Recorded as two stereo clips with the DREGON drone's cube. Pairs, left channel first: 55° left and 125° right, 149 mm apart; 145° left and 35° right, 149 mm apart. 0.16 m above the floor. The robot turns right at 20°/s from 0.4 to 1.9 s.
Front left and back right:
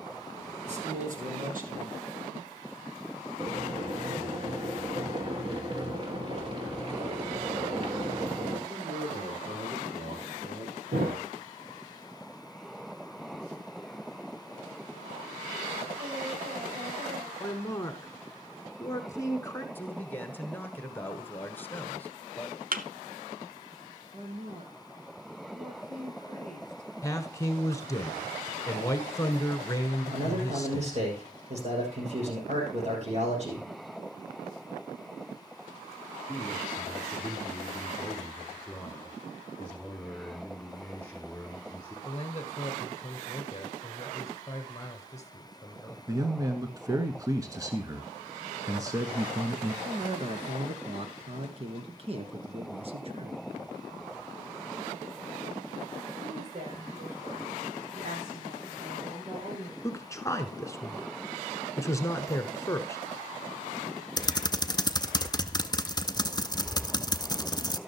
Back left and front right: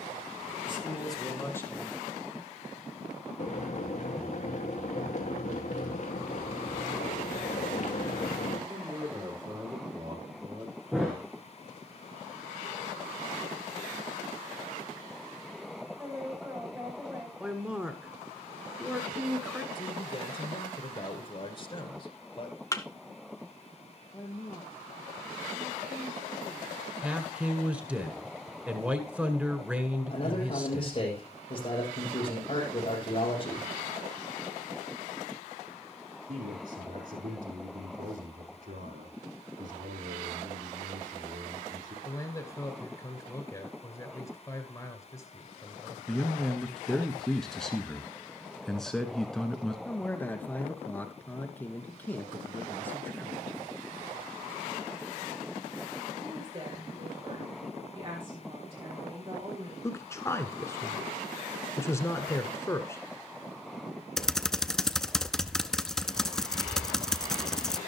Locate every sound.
0.6 s a man speaking: 160° right, 3 m; by 2.0 s 135° right, 3 m
3.4 s boiling: straight behind, 2.5 m
8.7 s a man speaking: 95° right, 6.5 m
10.9 s a thud: 120° right, 3.5 m
16.0 s a woman speaking: 105° right, 7 m
17.4 s a woman speaking: 35° left, 1.1 m
19.8 s a man speaking: 125° left, 1.5 m
22.7 s a thud: 145° right, 0.6 m
24.1 s a woman speaking: 150° right, 2.5 m
27.0 s a man speaking: 35° left, 1.3 m
30.1 s a man speaking: 160° right, 6 m
36.3 s a man speaking: 25° right, 5 m
42.0 s a man speaking: 100° left, 1.2 m
46.1 s a man speaking: 130° right, 1.1 m
49.9 s a man speaking: 140° right, 1.5 m
56.2 s a woman speaking: 90° right, 9 m
59.8 s a man speaking: 100° left, 1.1 m
64.2 s typing on a keyboard: 65° left, 0.5 m